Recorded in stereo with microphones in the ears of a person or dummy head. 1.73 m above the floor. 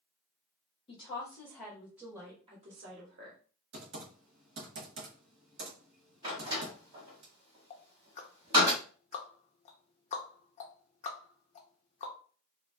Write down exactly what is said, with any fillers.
He tossed his head with delight at the sight of her.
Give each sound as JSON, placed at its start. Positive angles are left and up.
{"t": 0.9, "sound": "a woman speaking", "side_deg": 30, "distance_m": 1.0}
{"t": 3.7, "sound": "typing on a keyboard", "side_deg": -55, "distance_m": 1.1}
{"t": 6.2, "sound": "a door slam", "side_deg": -25, "distance_m": 1.0}
{"t": 7.7, "sound": "ticking", "side_deg": 40, "distance_m": 0.7}